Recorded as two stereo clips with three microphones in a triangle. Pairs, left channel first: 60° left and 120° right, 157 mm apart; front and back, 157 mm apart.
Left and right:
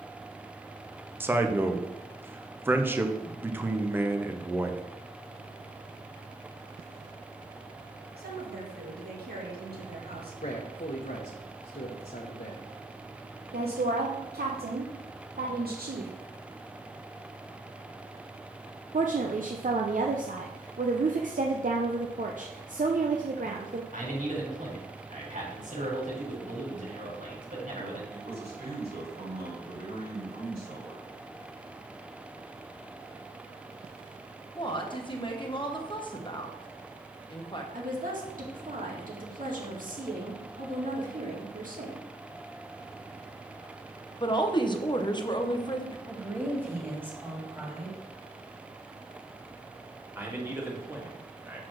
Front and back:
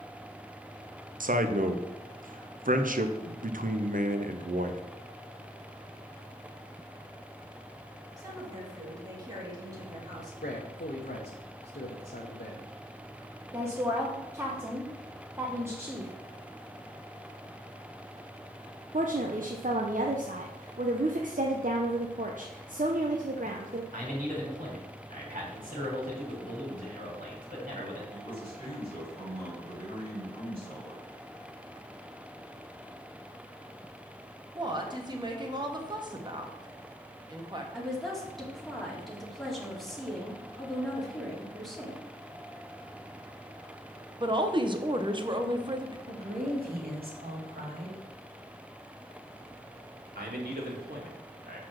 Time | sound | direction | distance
1.2 | a man speaking | 165° left | 0.7 m
8.2 | a woman speaking | 110° right | 2.5 m
10.4 | a man speaking | 25° left | 1.0 m
13.5 | a woman speaking | 105° right | 1.0 m
18.9 | a woman speaking | 150° right | 0.7 m
23.9 | a man speaking | 150° right | 3.5 m
28.1 | a man speaking | 125° right | 4 m
34.5 | a woman speaking | 120° left | 1.3 m
37.7 | a woman speaking | 90° right | 2 m
44.2 | a woman speaking | 120° left | 0.8 m
46.1 | a woman speaking | 165° left | 2 m
50.1 | a man speaking | 165° left | 1.9 m